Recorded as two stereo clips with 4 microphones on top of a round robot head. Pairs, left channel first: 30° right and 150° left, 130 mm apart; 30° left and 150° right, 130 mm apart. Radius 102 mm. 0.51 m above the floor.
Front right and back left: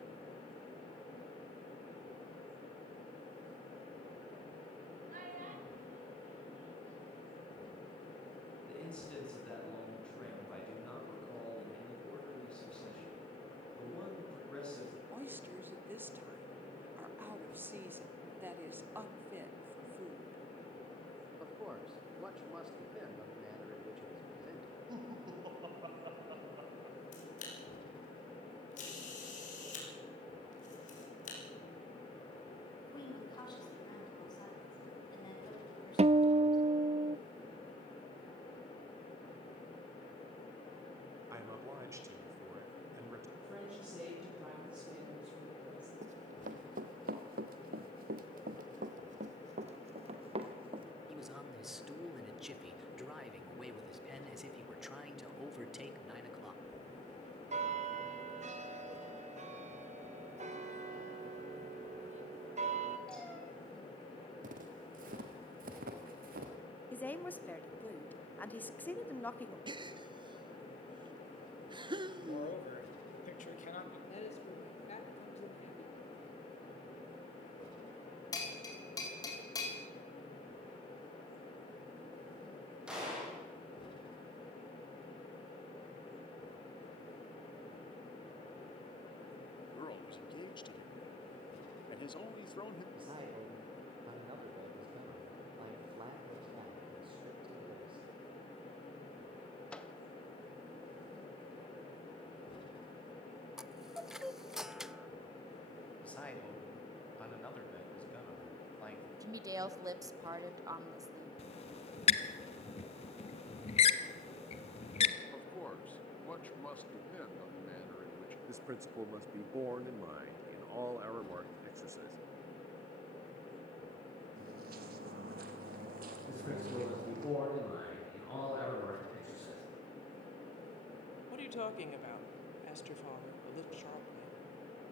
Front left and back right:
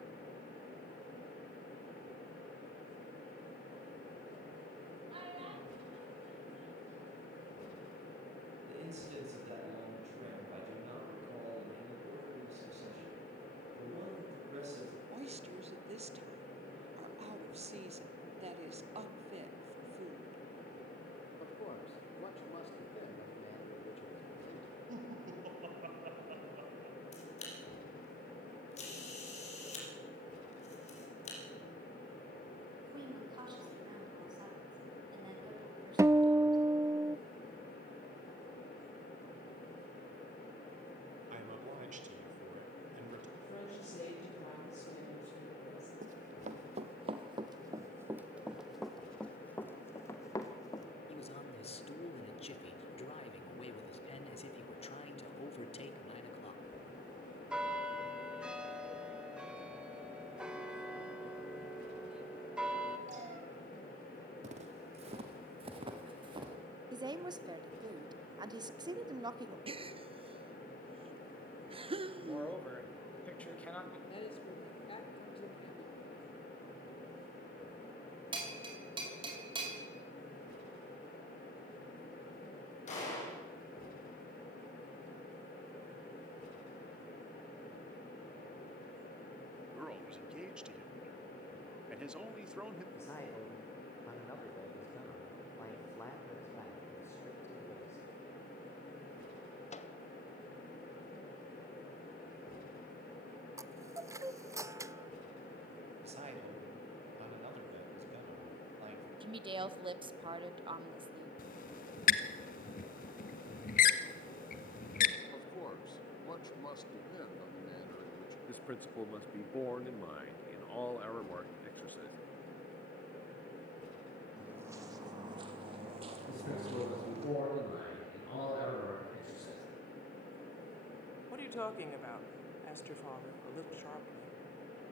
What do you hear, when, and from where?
5.1 s a child speaking: 165° left, 3.5 m; by 7.5 s 175° right, 4.5 m
8.7 s a man speaking: 115° right, 7 m
15.1 s a woman speaking: 140° right, 2 m
21.4 s a man speaking: 65° left, 1.5 m
24.9 s laughter: 155° right, 3.5 m
27.1 s a camera shutter: 5° right, 6 m
32.8 s a woman speaking: 90° right, 6 m
36.0 s a guitar: 150° left, 0.6 m
41.3 s a man speaking: 145° right, 3 m
43.4 s a woman speaking: 65° left, 7.5 m
46.0 s running footsteps: 175° right, 1.5 m; by 50.9 s 95° left, 2 m
51.1 s a man speaking: 60° left, 2 m
56.6 s a bell: 130° left, 3 m
63.1 s a cat meowing: 115° right, 4.5 m
64.4 s footsteps: 175° left, 1.8 m; by 66.6 s 155° left, 3 m
66.9 s a woman speaking: 105° right, 1.5 m
69.7 s a gasp: 170° right, 0.9 m
72.2 s a man speaking: 50° right, 3 m
74.1 s a woman speaking: 10° right, 1.7 m
78.3 s a bell: 95° right, 4.5 m
82.9 s a gunshot: 65° left, 9 m
89.7 s a man speaking: 65° right, 1.3 m
93.0 s a man speaking: 100° left, 2.5 m
99.7 s a microwave: 50° left, 1.5 m
103.6 s a chime: 130° right, 0.7 m
106.0 s a man speaking: 110° right, 3.5 m
109.2 s a woman speaking: 165° right, 1.4 m
111.4 s a squeak: 10° left, 1.0 m
115.3 s a man speaking: 35° left, 1.3 m
118.5 s a man speaking: 100° left, 0.7 m
124.4 s footsteps: 130° left, 0.8 m; by 127.3 s 170° left, 3 m
126.3 s a man speaking: 35° left, 6 m
131.3 s a woman speaking: 40° right, 1.6 m